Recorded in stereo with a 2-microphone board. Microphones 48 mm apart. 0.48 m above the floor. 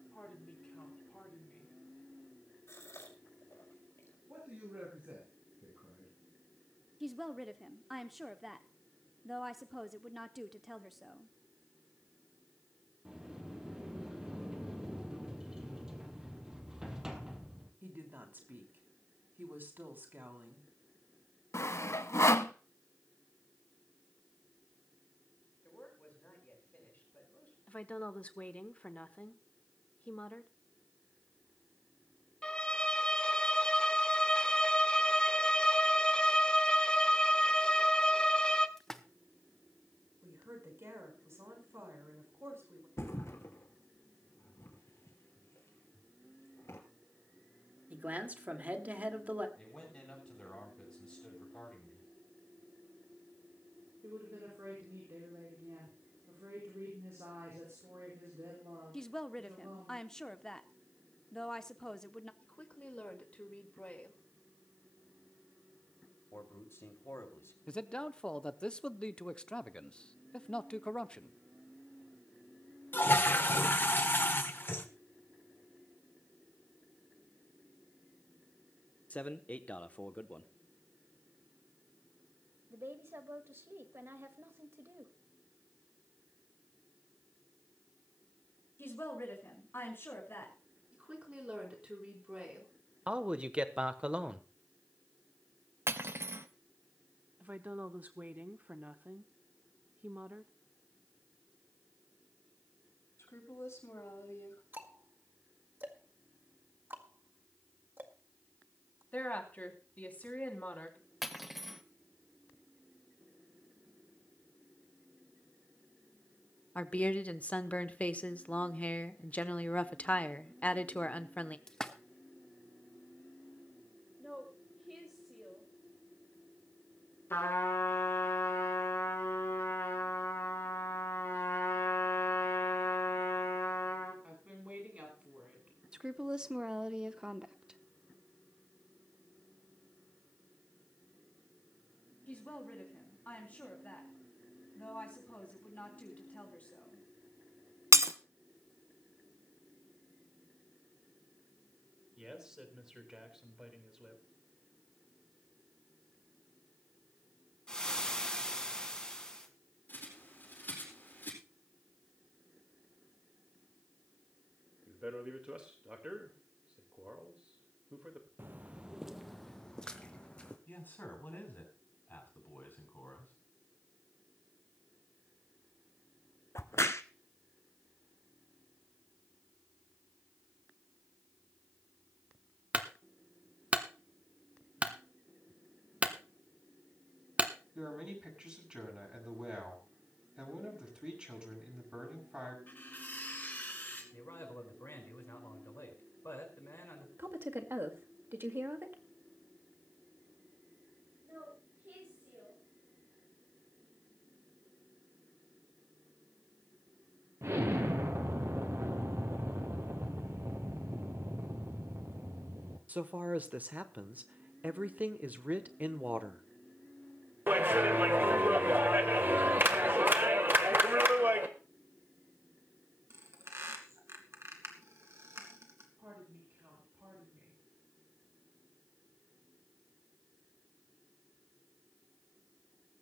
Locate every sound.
0.1 s a woman speaking: 20° left (ahead or behind), 5.5 m
2.7 s a gasp: 70° left (ahead or behind), 5.5 m
4.3 s a man speaking: 40° right (ahead or behind), 8.5 m
7.0 s a woman speaking: 5° right (ahead or behind), 0.8 m
13.1 s a sliding door: 15° right (ahead or behind), 2.5 m
17.8 s a woman speaking: 45° right (ahead or behind), 3.5 m
21.5 s sawing: 75° left (ahead or behind), 0.7 m
25.6 s a man speaking: 30° left (ahead or behind), 9.5 m
27.7 s a woman speaking: 25° left (ahead or behind), 1.1 m
32.4 s a violin: 20° left (ahead or behind), 0.8 m
38.8 s a splash: 10° left (ahead or behind), 1.1 m
40.2 s a woman speaking: 65° right (ahead or behind), 4.5 m
43.0 s a thud: 80° left, 3 m
47.9 s a man speaking: 35° right (ahead or behind), 1.7 m
49.6 s a man speaking: 15° left (ahead or behind), 9 m
54.0 s a woman speaking: 70° right (ahead or behind), 5 m
58.9 s a woman speaking: 10° left (ahead or behind), 0.9 m
62.4 s a woman speaking: 25° left (ahead or behind), 1.9 m
66.3 s a man speaking: 60° left (ahead or behind), 2.5 m
67.7 s a man speaking: 20° left (ahead or behind), 0.7 m
72.9 s a toilet flushing: 45° left (ahead or behind), 1.2 m
79.1 s a man speaking: 30° left (ahead or behind), 0.9 m
82.7 s a woman speaking: 55° right (ahead or behind), 2.0 m
88.8 s a woman speaking: 50° left (ahead or behind), 5.5 m
90.9 s a woman speaking: 25° right (ahead or behind), 5 m
93.1 s a man speaking: 25° right (ahead or behind), 1.2 m
95.9 s cutlery clinking: 60° right (ahead or behind), 0.8 m
97.4 s a woman speaking: 35° right (ahead or behind), 0.8 m
103.2 s a woman speaking: 70° left (ahead or behind), 5.5 m
104.7 s ticking: 45° right (ahead or behind), 1.8 m
109.1 s a woman speaking: 35° left (ahead or behind), 3 m
111.2 s cutlery clinking: 5° right (ahead or behind), 1.1 m
116.8 s a woman speaking: 30° left (ahead or behind), 1.0 m
121.7 s a splash: 15° left (ahead or behind), 1.2 m
124.2 s a woman speaking: 5° right (ahead or behind), 2.5 m
127.3 s a trumpet: 55° left (ahead or behind), 3 m
134.2 s a woman speaking: 30° right (ahead or behind), 10 m
135.9 s a woman speaking: 20° right (ahead or behind), 0.9 m
142.3 s a woman speaking: 30° left (ahead or behind), 3 m
147.9 s breaking glass: 70° right (ahead or behind), 0.9 m
152.2 s a man speaking: 10° right (ahead or behind), 3.5 m
157.7 s frying: 15° left (ahead or behind), 2.5 m
159.9 s a bird: 40° left (ahead or behind), 8.5 m
164.9 s a man speaking: 25° right (ahead or behind), 1.8 m
168.4 s footsteps: 45° right (ahead or behind), 0.9 m; by 170.6 s 25° left (ahead or behind), 2 m
170.7 s a man speaking: 40° left (ahead or behind), 6.5 m
176.6 s a crack: 70° left (ahead or behind), 0.9 m
182.7 s a clunk: 25° right (ahead or behind), 1.2 m
187.8 s a man speaking: 20° right (ahead or behind), 6 m
192.7 s cutlery clinking: 45° left (ahead or behind), 4 m
194.1 s a man speaking: 60° left (ahead or behind), 4.5 m
197.2 s a woman speaking: 55° right (ahead or behind), 1.9 m
201.2 s a woman speaking: 50° right (ahead or behind), 7.5 m
207.4 s an explosion: 65° right (ahead or behind), 1.9 m
212.9 s a man speaking: 35° right (ahead or behind), 1.2 m
217.5 s a clap: 45° right (ahead or behind), 1.5 m
223.1 s a squeak: 70° right (ahead or behind), 2.5 m
226.0 s a woman speaking: 50° right (ahead or behind), 6 m